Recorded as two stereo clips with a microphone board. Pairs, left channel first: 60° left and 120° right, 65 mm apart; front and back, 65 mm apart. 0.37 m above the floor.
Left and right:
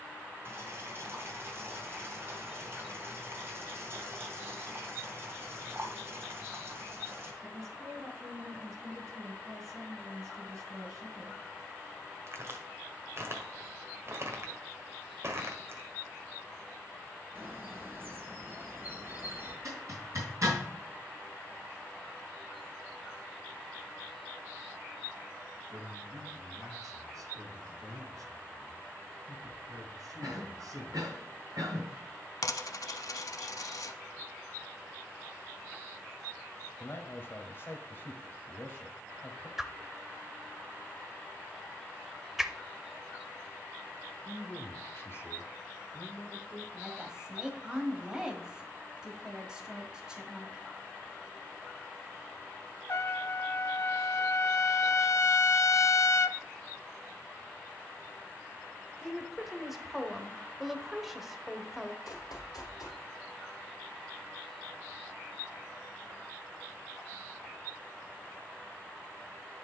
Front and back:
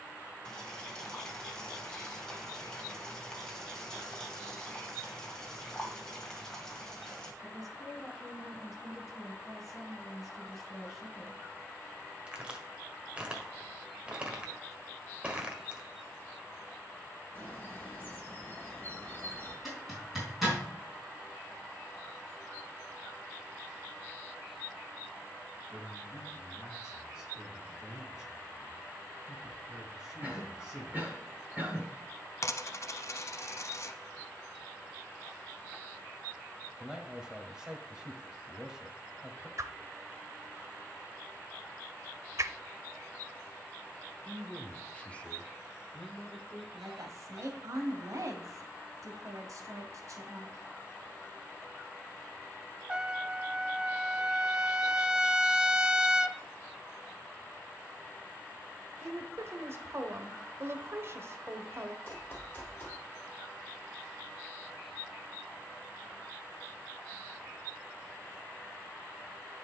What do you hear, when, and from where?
0.5 s boiling: 75° right, 2 m
7.4 s a woman speaking: 85° right, 3.5 m
12.3 s a crack: 115° right, 1.5 m
17.4 s a bird: 65° right, 2 m
19.6 s a zipper: 95° right, 4.5 m
25.7 s a man speaking: 100° right, 3 m
30.2 s a cough: 120° right, 3.5 m
32.4 s a dropped coin: 40° left, 0.7 m
36.8 s a man speaking: 105° left, 1.5 m
39.6 s a whoosh: 155° left, 0.6 m
44.2 s a man speaking: 60° left, 1.0 m
46.7 s a woman speaking: 165° left, 1.8 m
52.9 s a trumpet: 105° left, 0.5 m
59.0 s a woman speaking: 155° left, 1.1 m
62.0 s running footsteps: 60° left, 2.5 m